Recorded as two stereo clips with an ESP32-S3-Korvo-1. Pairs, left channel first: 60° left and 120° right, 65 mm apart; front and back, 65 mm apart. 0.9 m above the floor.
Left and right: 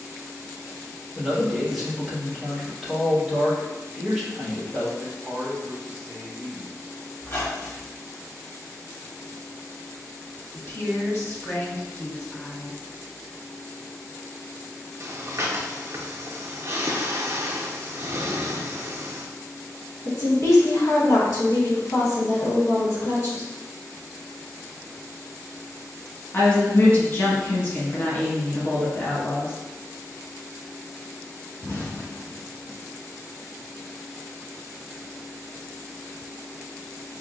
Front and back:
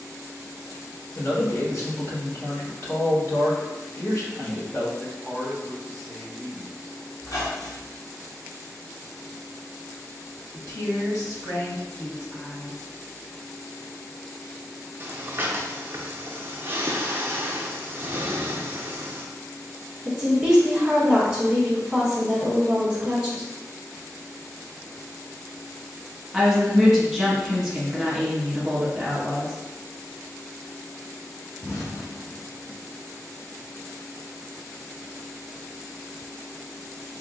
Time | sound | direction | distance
1.1 | a man speaking | 35° right | 1.4 m
5.0 | a man speaking | 40° right | 1.2 m
7.2 | a squeak | 10° left | 0.8 m
10.5 | a woman speaking | 10° left | 1.4 m
15.0 | breathing | 140° right | 0.5 m
20.1 | a woman speaking | 90° left | 1.0 m
26.3 | a woman speaking | 95° left | 1.1 m
31.6 | an explosion | 10° left | 1.5 m